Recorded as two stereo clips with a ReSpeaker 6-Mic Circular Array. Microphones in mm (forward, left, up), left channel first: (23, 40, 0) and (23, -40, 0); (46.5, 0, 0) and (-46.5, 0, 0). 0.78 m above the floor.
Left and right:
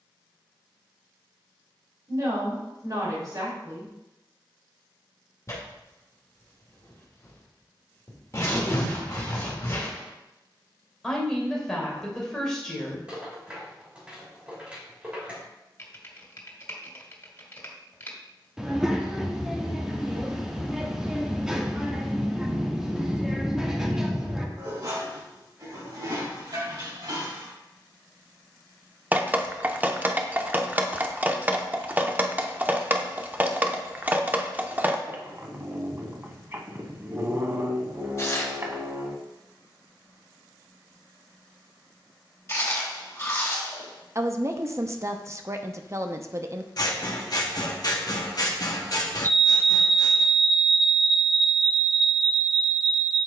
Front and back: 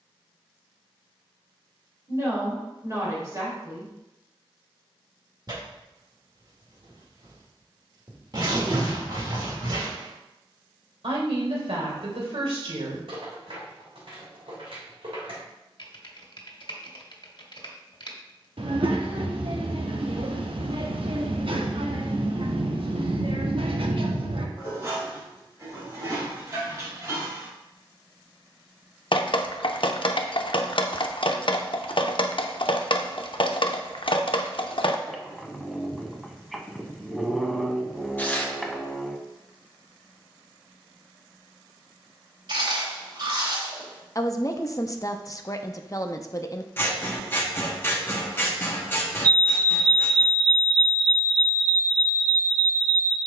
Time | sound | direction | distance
2.1 | a woman speaking | 125° right | 3.5 m
5.5 | tearing paper | 140° left | 1.9 m
11.0 | a woman speaking | 175° left | 3 m
13.1 | a rattle | 165° right | 2.5 m
15.8 | typing on a keyboard | 30° left | 1.4 m
18.6 | a child speaking | 175° right | 1.0 m
24.6 | dishes clattering | 120° right | 3.5 m
29.1 | dripping | 20° right | 0.6 m
35.1 | a squeak | 90° right | 0.7 m
38.2 | tearing paper | 60° left | 1.0 m
42.5 | chewing | 150° left | 3 m
44.1 | a woman speaking | 45° right | 0.6 m
46.8 | scissors | 65° left | 1.1 m
49.2 | a fire alarm | 60° right | 2.0 m